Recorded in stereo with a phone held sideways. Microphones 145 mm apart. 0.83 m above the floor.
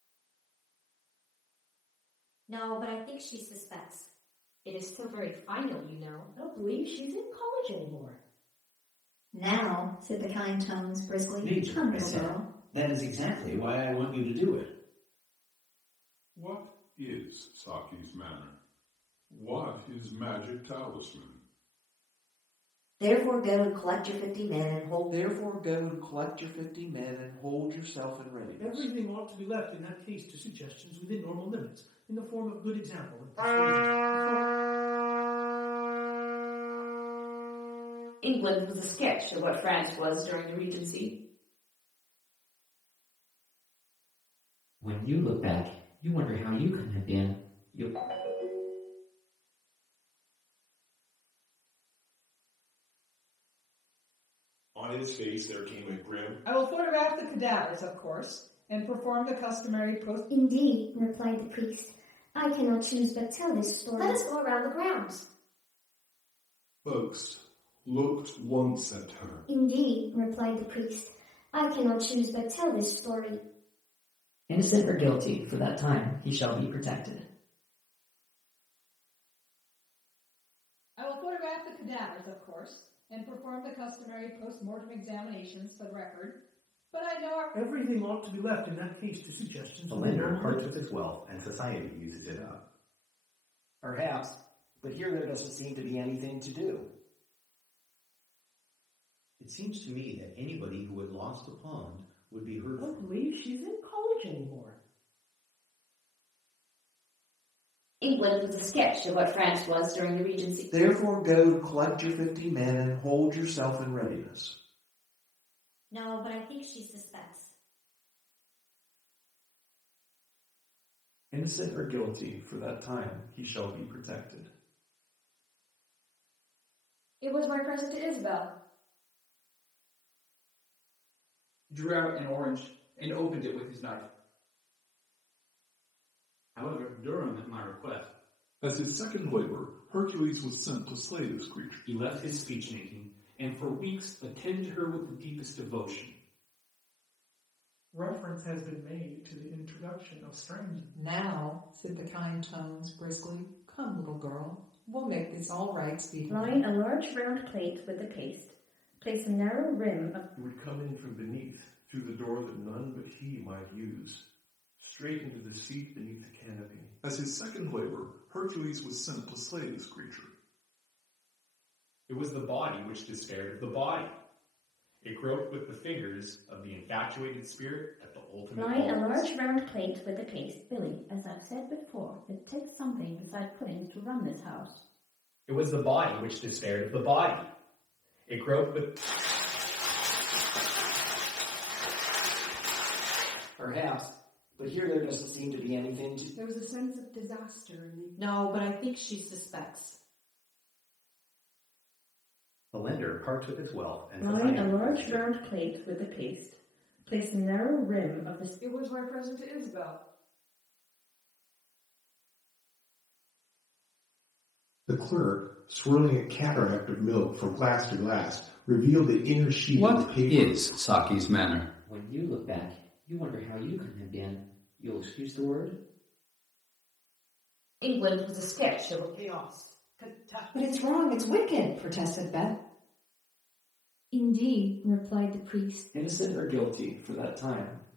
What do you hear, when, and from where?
2.5 s a woman speaking: 10° left (ahead or behind), 1.4 m
4.7 s a woman speaking: 40° left (ahead or behind), 1.3 m
6.4 s a woman speaking: 30° right (ahead or behind), 0.8 m
9.3 s a woman speaking: 50° left (ahead or behind), 1.6 m
11.4 s a man speaking: 50° right (ahead or behind), 0.9 m
16.4 s a man speaking: 15° right (ahead or behind), 1.1 m
23.0 s a woman speaking: 25° left (ahead or behind), 0.9 m
25.1 s a woman speaking: 35° right (ahead or behind), 0.6 m
28.6 s a man speaking: 30° left (ahead or behind), 1.0 m
33.4 s a trumpet: 25° right (ahead or behind), 0.5 m
38.2 s a woman speaking: 65° left (ahead or behind), 1.6 m
44.8 s a man speaking: 55° left (ahead or behind), 1.8 m
48.0 s a ringtone: centre (ahead or behind), 1.0 m
54.8 s a man speaking: 50° right (ahead or behind), 0.8 m
56.5 s a woman speaking: 55° left (ahead or behind), 0.7 m
60.3 s a woman speaking: 60° left (ahead or behind), 0.8 m
64.0 s a woman speaking: centre (ahead or behind), 0.9 m
66.8 s a man speaking: 70° left (ahead or behind), 1.6 m
69.5 s a woman speaking: 50° left (ahead or behind), 1.3 m
74.5 s a man speaking: 60° left (ahead or behind), 0.6 m
81.0 s a woman speaking: 35° left (ahead or behind), 0.6 m
87.5 s a man speaking: 15° right (ahead or behind), 0.6 m
89.9 s a man speaking: 15° right (ahead or behind), 0.6 m
93.8 s a man speaking: 15° left (ahead or behind), 1.1 m
99.4 s a man speaking: 50° right (ahead or behind), 0.6 m
102.8 s a woman speaking: 10° right (ahead or behind), 0.5 m
108.0 s a woman speaking: 50° right (ahead or behind), 0.7 m
110.7 s a woman speaking: 25° right (ahead or behind), 0.7 m
115.9 s a woman speaking: 45° left (ahead or behind), 0.9 m
121.3 s a man speaking: 15° right (ahead or behind), 0.7 m
127.2 s a woman speaking: 35° right (ahead or behind), 0.7 m
131.7 s a man speaking: 25° left (ahead or behind), 1.1 m
136.6 s a man speaking: 10° left (ahead or behind), 1.5 m
138.6 s a man speaking: 35° left (ahead or behind), 0.8 m
141.9 s a man speaking: 55° left (ahead or behind), 1.6 m
147.9 s a woman speaking: 10° left (ahead or behind), 1.0 m
150.9 s a woman speaking: 35° right (ahead or behind), 0.6 m
156.3 s a woman speaking: 10° right (ahead or behind), 0.7 m
160.4 s a man speaking: 15° right (ahead or behind), 0.7 m
167.0 s a man speaking: 20° right (ahead or behind), 0.6 m
172.1 s a man speaking: 55° left (ahead or behind), 0.9 m
178.6 s a woman speaking: 5° left (ahead or behind), 0.7 m
180.7 s a woman speaking: 10° right (ahead or behind), 1.0 m
185.5 s a man speaking: 10° right (ahead or behind), 1.1 m
189.0 s crumpling: 5° right (ahead or behind), 0.7 m
193.6 s a man speaking: 35° right (ahead or behind), 0.9 m
196.4 s a woman speaking: 35° right (ahead or behind), 0.5 m
198.2 s a woman speaking: 30° left (ahead or behind), 0.8 m
202.7 s a man speaking: 15° left (ahead or behind), 0.6 m
204.2 s a woman speaking: 35° left (ahead or behind), 0.9 m
208.6 s a woman speaking: 50° left (ahead or behind), 0.7 m
214.9 s a man speaking: 25° left (ahead or behind), 0.7 m
219.8 s a man speaking: 5° right (ahead or behind), 0.5 m
221.9 s a man speaking: 60° left (ahead or behind), 1.8 m
227.8 s a woman speaking: 25° right (ahead or behind), 0.8 m
229.1 s a man speaking: 20° left (ahead or behind), 1.1 m
230.5 s a woman speaking: 50° left (ahead or behind), 1.4 m
234.1 s a woman speaking: 35° left (ahead or behind), 0.5 m
235.9 s a man speaking: 15° left (ahead or behind), 1.5 m